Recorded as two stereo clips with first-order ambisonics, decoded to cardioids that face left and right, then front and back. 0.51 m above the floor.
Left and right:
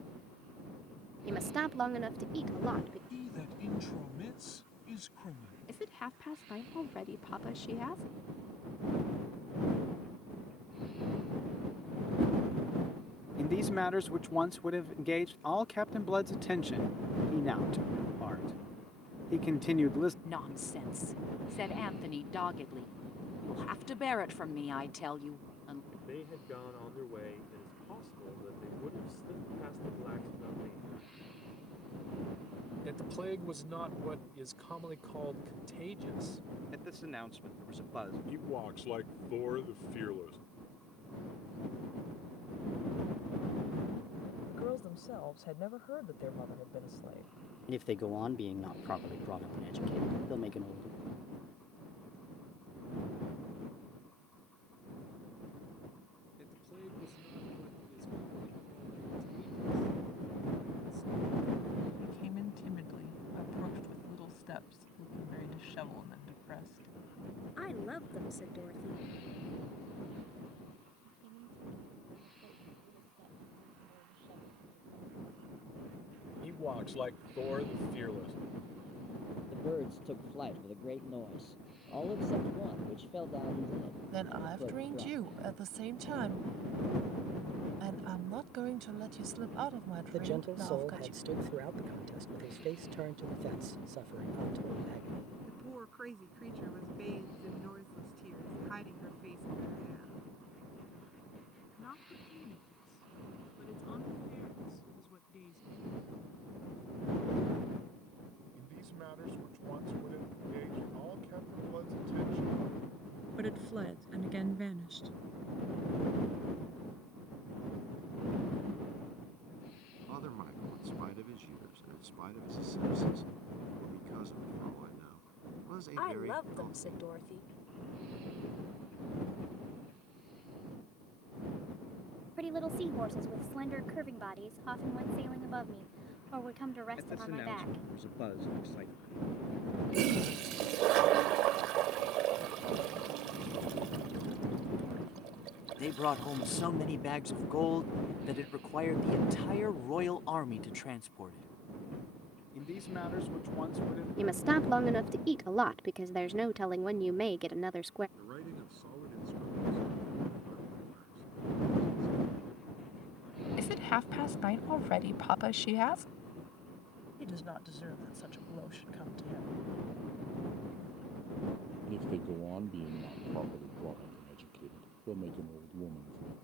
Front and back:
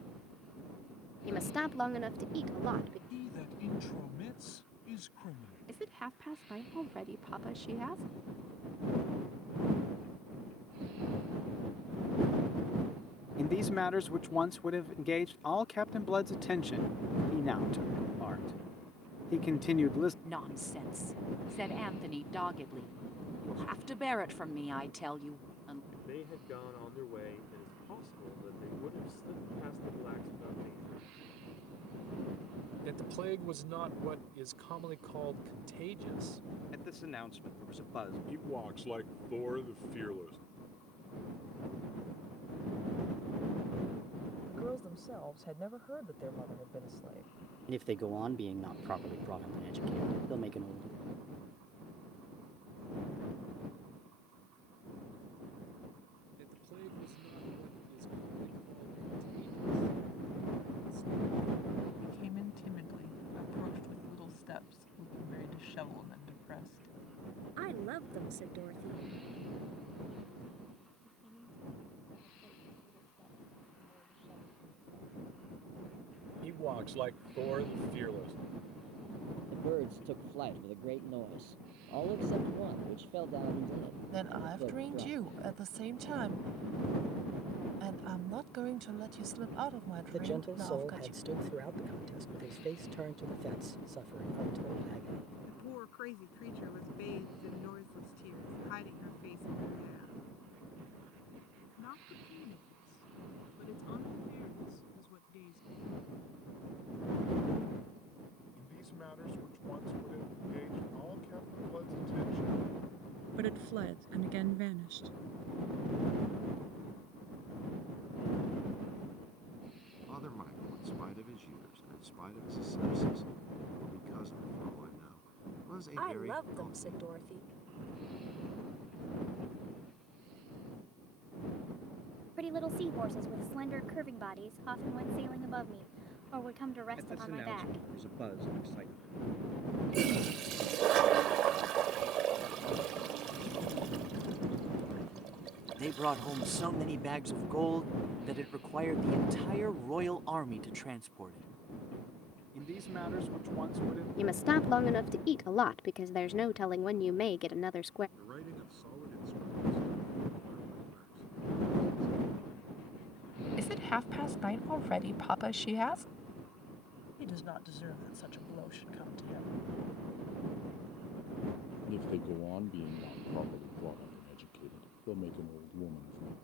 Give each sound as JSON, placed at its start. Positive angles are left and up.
{"t": 1.2, "sound": "a woman speaking", "azimuth_deg": -40}
{"t": 3.1, "sound": "a man speaking", "azimuth_deg": 25}
{"t": 5.7, "sound": "a woman speaking", "azimuth_deg": 115}
{"t": 13.4, "sound": "a man speaking", "azimuth_deg": 25}
{"t": 20.2, "sound": "a woman speaking", "azimuth_deg": 85}
{"t": 25.9, "sound": "a man speaking", "azimuth_deg": 25}
{"t": 32.9, "sound": "a man speaking", "azimuth_deg": -170}
{"t": 36.7, "sound": "a man speaking", "azimuth_deg": -5}
{"t": 38.3, "sound": "a man speaking", "azimuth_deg": 80}
{"t": 44.5, "sound": "a woman speaking", "azimuth_deg": 95}
{"t": 47.7, "sound": "a man speaking", "azimuth_deg": 130}
{"t": 56.4, "sound": "a man speaking", "azimuth_deg": 180}
{"t": 62.0, "sound": "a woman speaking", "azimuth_deg": 45}
{"t": 67.6, "sound": "a woman speaking", "azimuth_deg": 170}
{"t": 71.0, "sound": "a woman speaking", "azimuth_deg": -90}
{"t": 76.4, "sound": "a man speaking", "azimuth_deg": 160}
{"t": 79.5, "sound": "a man speaking", "azimuth_deg": 170}
{"t": 84.1, "sound": "a woman speaking", "azimuth_deg": -135}
{"t": 90.1, "sound": "a man speaking", "azimuth_deg": -115}
{"t": 95.5, "sound": "a woman speaking", "azimuth_deg": -15}
{"t": 101.8, "sound": "a woman speaking", "azimuth_deg": 20}
{"t": 108.5, "sound": "a man speaking", "azimuth_deg": -70}
{"t": 113.4, "sound": "a woman speaking", "azimuth_deg": -170}
{"t": 120.1, "sound": "a man speaking", "azimuth_deg": -95}
{"t": 126.0, "sound": "a woman speaking", "azimuth_deg": 115}
{"t": 132.4, "sound": "a woman speaking", "azimuth_deg": -145}
{"t": 137.0, "sound": "a man speaking", "azimuth_deg": 115}
{"t": 139.9, "sound": "a toilet flushing", "azimuth_deg": -125}
{"t": 145.8, "sound": "a man speaking", "azimuth_deg": 110}
{"t": 152.5, "sound": "a man speaking", "azimuth_deg": 130}
{"t": 154.2, "sound": "a woman speaking", "azimuth_deg": -15}
{"t": 158.2, "sound": "a man speaking", "azimuth_deg": -125}
{"t": 163.6, "sound": "a woman speaking", "azimuth_deg": 80}
{"t": 167.2, "sound": "a woman speaking", "azimuth_deg": 10}
{"t": 171.9, "sound": "a man speaking", "azimuth_deg": -25}